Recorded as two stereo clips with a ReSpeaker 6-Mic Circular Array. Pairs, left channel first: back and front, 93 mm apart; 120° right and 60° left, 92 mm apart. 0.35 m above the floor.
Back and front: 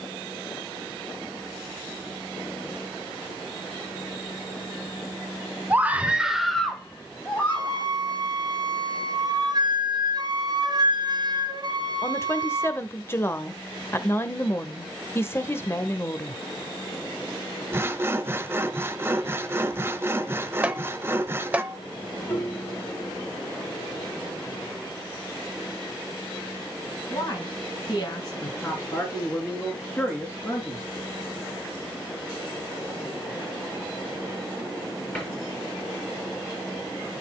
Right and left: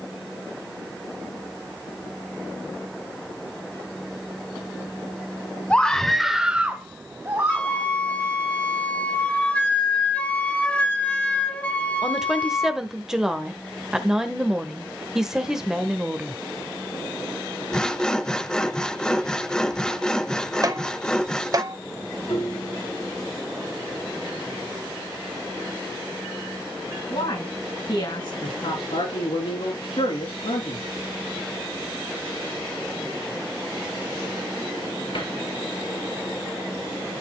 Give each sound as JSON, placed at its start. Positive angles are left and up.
{"t": 5.7, "sound": "a scream", "azimuth_deg": -50, "distance_m": 1.1}
{"t": 7.5, "sound": "a flute", "azimuth_deg": -45, "distance_m": 1.5}
{"t": 12.0, "sound": "a woman speaking", "azimuth_deg": 140, "distance_m": 1.1}
{"t": 17.7, "sound": "sawing", "azimuth_deg": -45, "distance_m": 0.7}
{"t": 20.6, "sound": "tapping", "azimuth_deg": 70, "distance_m": 0.8}
{"t": 22.3, "sound": "a piano", "azimuth_deg": -115, "distance_m": 7.0}
{"t": 27.1, "sound": "a woman speaking", "azimuth_deg": -135, "distance_m": 4.5}
{"t": 28.4, "sound": "a man speaking", "azimuth_deg": -120, "distance_m": 3.5}
{"t": 35.1, "sound": "a cupboard door", "azimuth_deg": -110, "distance_m": 4.0}